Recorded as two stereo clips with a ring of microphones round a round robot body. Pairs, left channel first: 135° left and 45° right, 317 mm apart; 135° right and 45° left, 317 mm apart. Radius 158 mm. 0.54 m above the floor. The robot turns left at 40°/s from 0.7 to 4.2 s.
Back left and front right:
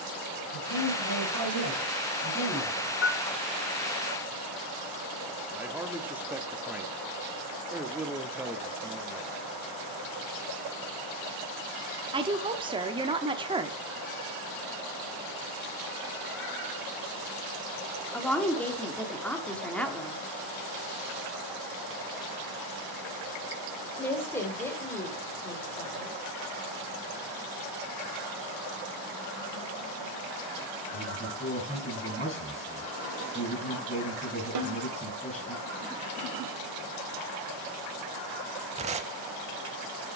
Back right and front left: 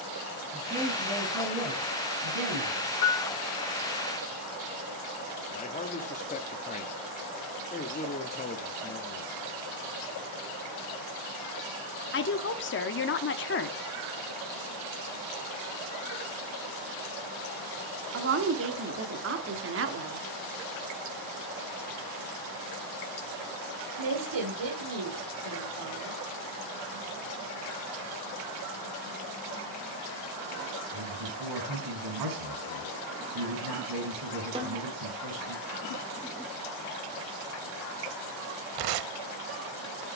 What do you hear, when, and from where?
0.5 s a man speaking: 120° left, 4.5 m; by 2.9 s 35° left, 4.5 m
3.0 s a piano: 170° right, 0.5 m; by 3.3 s straight behind, 0.5 m
5.5 s a man speaking: 120° right, 0.7 m
12.1 s a woman speaking: 110° right, 0.8 m
18.1 s a woman speaking: 50° left, 1.1 m
24.0 s a woman speaking: 55° left, 2.0 m
30.9 s a man speaking: 65° left, 4 m
34.5 s a snare drum: 25° right, 1.9 m
38.8 s tearing paper: 25° left, 0.7 m